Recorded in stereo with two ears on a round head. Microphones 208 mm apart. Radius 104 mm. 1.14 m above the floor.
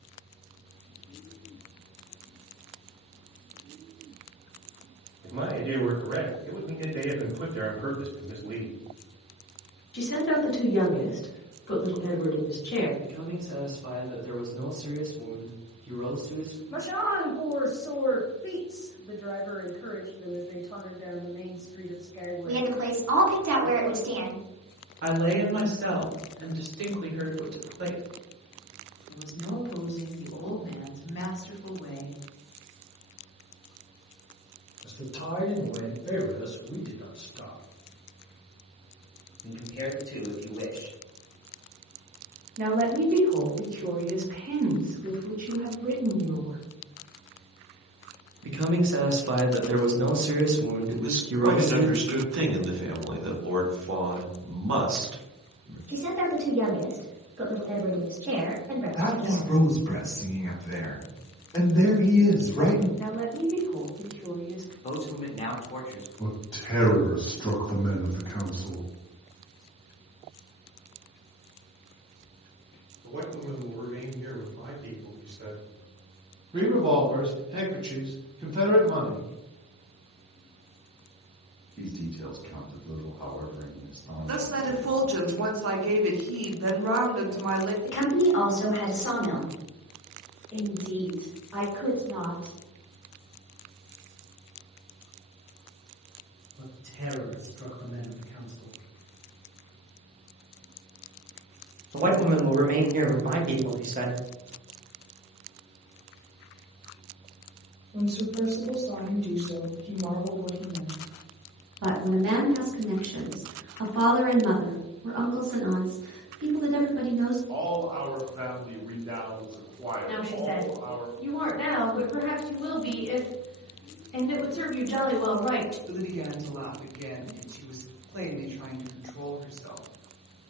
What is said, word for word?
If my idea were correct, it wouldn't get they have been put there on purpose to mislead. She sent out the two youngest, put little Edward in his chair. Becoming satisfied that there was no serious wound, he rose to his feet. March on, poor sore feet, the driver encouraged them as they tottered down the main street of Skagway. We had the place all picked out where it would stand. I lay in my cell and distinctly heard what took place. There was no opposing the old man's masterful way. As the tide and wind favored us, we did not stop. You can compare the two if you wish. Now let me behold the curious pens with which you have written your work. Becoming satisfied that there was no serious wound, it was quite an understood thing in the family that Lord Fawn must. He sent out the two youngest, put little Edward in his chair, and rested. That is Rosebreast singing up there. And there he is, right? Now let me behold the curious... Those whom it now tortures. What terror struck the men of the council. The weapons were aimed here with my people, he said. Three revolvers, handkerchiefs, Confederate money. These details counted little, however, in this time. Thus let effulgence, once I gave it heed, then rounded to my lip. The company also had a sawmill. Indeed, I could not. What terror struck the men of the council. The white woman will remain here with my people, he said. When Sir Percival saw him do so, he marveled what he meant. But when a man has connections, a father and mother, or uncles and aunts, people that everybody knows. All our family redounds acquired. Now she said, our... you aren't now, but perhaps you will be if... and it would serve you jolly well right. Billy began to laugh again, and she was plainly trying to control herself.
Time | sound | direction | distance
5.2 | a man speaking | 40° right (ahead or behind) | 1.0 m
9.9 | a woman speaking | 45° left (ahead or behind) | 0.7 m
13.0 | a man speaking | 60° right (ahead or behind) | 0.9 m
16.7 | a woman speaking | 15° left (ahead or behind) | 0.6 m
22.5 | a woman speaking | 70° right (ahead or behind) | 0.7 m
25.0 | a woman speaking | 50° right (ahead or behind) | 0.9 m
29.1 | a woman speaking | 50° left (ahead or behind) | 0.6 m
34.8 | a man speaking | 55° left (ahead or behind) | 1.2 m
39.4 | a man speaking | 35° left (ahead or behind) | 0.9 m
42.6 | a woman speaking | 35° right (ahead or behind) | 0.7 m
48.4 | a man speaking | 50° right (ahead or behind) | 0.5 m
50.9 | a man speaking | 60° right (ahead or behind) | 0.6 m
55.9 | a woman speaking | 10° right (ahead or behind) | 0.7 m
59.0 | a man speaking | 20° left (ahead or behind) | 0.8 m
63.0 | a woman speaking | 5° left (ahead or behind) | 0.6 m
64.8 | a man speaking | 25° left (ahead or behind) | 0.5 m
66.2 | a man speaking | 20° left (ahead or behind) | 1.0 m
73.0 | a man speaking | 45° right (ahead or behind) | 0.9 m
76.5 | a man speaking | 20° right (ahead or behind) | 1.2 m
81.8 | a man speaking | 5° left (ahead or behind) | 0.9 m
84.3 | a woman speaking | 65° right (ahead or behind) | 0.6 m
87.8 | a woman speaking | 55° left (ahead or behind) | 1.0 m
90.5 | a woman speaking | 5° right (ahead or behind) | 0.9 m
96.6 | a man speaking | 30° right (ahead or behind) | 1.1 m
101.9 | a man speaking | 35° right (ahead or behind) | 0.5 m
107.9 | a woman speaking | 25° right (ahead or behind) | 1.1 m
111.8 | a woman speaking | 65° right (ahead or behind) | 0.9 m
117.5 | a man speaking | 20° right (ahead or behind) | 0.7 m
120.1 | a woman speaking | 25° left (ahead or behind) | 0.6 m
125.9 | a woman speaking | 65° right (ahead or behind) | 0.8 m